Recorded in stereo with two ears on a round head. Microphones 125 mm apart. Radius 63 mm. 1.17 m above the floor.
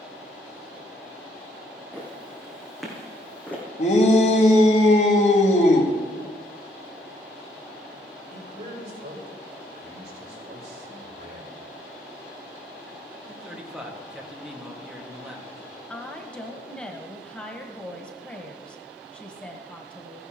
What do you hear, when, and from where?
1.9 s footsteps: 15° right (ahead or behind), 3.5 m; by 3.6 s 15° left (ahead or behind), 3 m
3.8 s a shout: 55° left (ahead or behind), 1.9 m
8.3 s a man speaking: 60° right (ahead or behind), 4 m
13.3 s a man speaking: 5° right (ahead or behind), 1.6 m
15.9 s a woman speaking: 10° left (ahead or behind), 1.2 m